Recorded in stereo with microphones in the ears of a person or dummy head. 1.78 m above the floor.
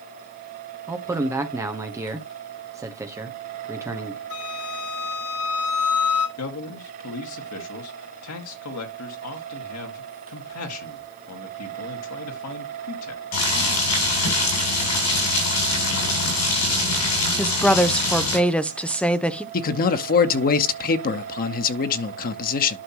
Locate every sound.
0.9 s a man speaking: 15° right (ahead or behind), 1.3 m
4.3 s a flute: 65° left (ahead or behind), 1.4 m
6.4 s a man speaking: 85° left, 1.8 m
13.3 s boiling: 85° left, 8 m
17.4 s a woman speaking: 5° left (ahead or behind), 0.6 m
19.5 s a man speaking: 45° left (ahead or behind), 0.8 m